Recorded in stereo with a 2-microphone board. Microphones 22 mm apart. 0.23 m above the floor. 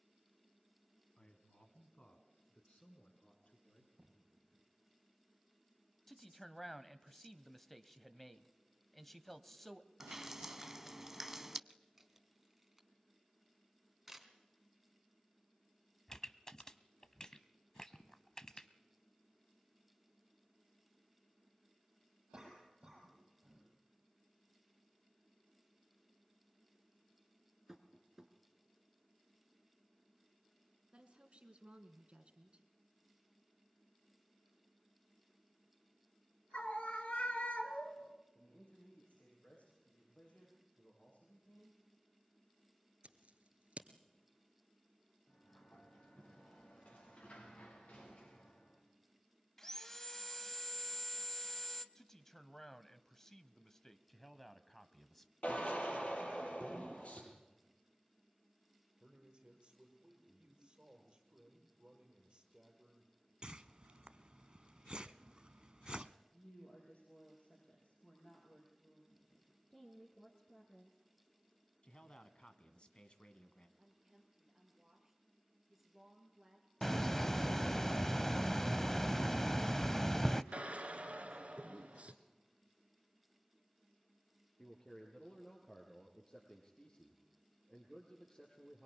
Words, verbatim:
I have often thought that someone ought to write for me. Tootsie turned round and perceived the mistake she had made, and she felt so... Let us hope she was wrong in her judgment. In the intermediate state of rest, with your pleasure, you will also be painting? Tootsie turned round and perceived the mistake. She held out a copy of a... Turning his head swiftly, the youth saw his friend running in a staggered... You are disloyal subjects who are not worth ruling over. Gain reports progress. She held out a copy of a space radiogram. Unkempt and unwashed, his long black... He will carry little or no cargo, excepting specie, and goods of exceptionally high...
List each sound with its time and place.
1.2 s a man speaking: 40° left (ahead or behind), 1.6 m; by 3.9 s 60° left (ahead or behind), 3 m
4.0 s an explosion: 15° right (ahead or behind), 9.5 m
6.1 s a man speaking: 10° left (ahead or behind), 1.0 m
10.0 s dripping: 15° right (ahead or behind), 0.6 m
11.7 s a camera shutter: 5° right (ahead or behind), 3 m
16.1 s a pop: 30° left (ahead or behind), 1.1 m
22.3 s a cough: 35° right (ahead or behind), 8.5 m
27.7 s tapping: 15° right (ahead or behind), 2.5 m
30.9 s a woman speaking: 55° right (ahead or behind), 2.5 m
36.5 s a scream: 70° left (ahead or behind), 3.5 m
38.4 s a man speaking: 85° left, 9.5 m
43.0 s scissors: 70° right (ahead or behind), 1.9 m
45.3 s a sliding door: 70° left (ahead or behind), 5.5 m
49.6 s sawing: 20° left (ahead or behind), 0.6 m
52.0 s a man speaking: 20° left (ahead or behind), 1.0 m
54.1 s a man speaking: 10° left (ahead or behind), 1.3 m
55.4 s a drill: 80° left, 7.5 m
59.0 s a man speaking: 40° right (ahead or behind), 6.5 m
63.4 s a whoosh: 45° right (ahead or behind), 0.7 m
66.3 s a woman speaking: 70° left (ahead or behind), 7.5 m
69.7 s a woman speaking: 20° left (ahead or behind), 4 m
71.8 s a man speaking: 45° left (ahead or behind), 1.7 m
73.8 s a woman speaking: 10° right (ahead or behind), 4 m
76.8 s a hiss: 20° left (ahead or behind), 0.5 m
80.5 s a drill: 70° right (ahead or behind), 1.8 m
84.6 s a man speaking: 40° left (ahead or behind), 4 m